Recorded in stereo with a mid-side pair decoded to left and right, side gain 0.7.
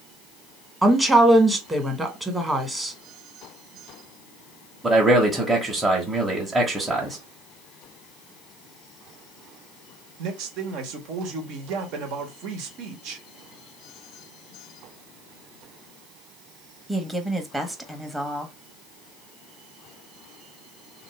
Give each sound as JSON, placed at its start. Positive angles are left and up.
{"t": 0.8, "sound": "a woman speaking", "azimuth_deg": -10, "distance_m": 1.5}
{"t": 4.8, "sound": "a man speaking", "azimuth_deg": -15, "distance_m": 1.3}
{"t": 10.2, "sound": "a man speaking", "azimuth_deg": -60, "distance_m": 1.5}
{"t": 16.9, "sound": "a woman speaking", "azimuth_deg": -10, "distance_m": 1.2}